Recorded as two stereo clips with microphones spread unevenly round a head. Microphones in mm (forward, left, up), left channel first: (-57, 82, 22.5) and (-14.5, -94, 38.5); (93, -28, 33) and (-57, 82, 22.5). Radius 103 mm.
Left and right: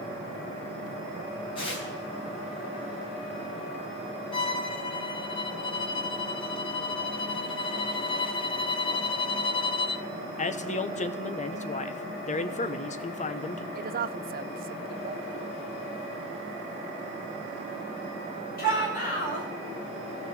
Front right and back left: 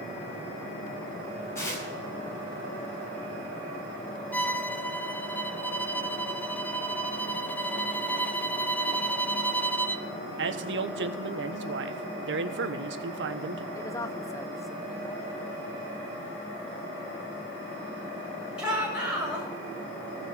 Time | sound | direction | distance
1.6 | tearing paper | 40° left | 6.5 m
4.3 | a violin | 45° left | 0.9 m
10.4 | a man speaking | 150° left | 1.1 m
13.7 | a woman speaking | 110° right | 0.6 m
18.6 | a shout | 60° left | 9 m